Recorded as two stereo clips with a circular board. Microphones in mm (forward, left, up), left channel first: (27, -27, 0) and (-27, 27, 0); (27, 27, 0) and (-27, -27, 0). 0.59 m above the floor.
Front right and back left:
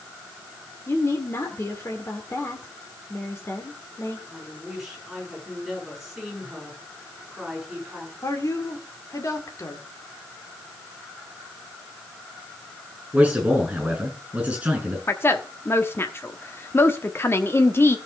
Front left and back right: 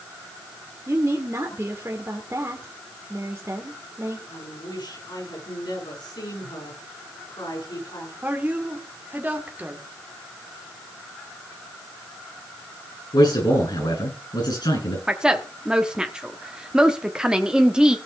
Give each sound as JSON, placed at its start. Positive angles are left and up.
{"t": 0.9, "sound": "a woman speaking", "azimuth_deg": -90, "distance_m": 2.0}
{"t": 4.3, "sound": "a woman speaking", "azimuth_deg": 50, "distance_m": 7.5}
{"t": 8.2, "sound": "a woman speaking", "azimuth_deg": -75, "distance_m": 1.9}
{"t": 13.1, "sound": "a man speaking", "azimuth_deg": 60, "distance_m": 7.0}
{"t": 15.1, "sound": "a woman speaking", "azimuth_deg": -65, "distance_m": 1.1}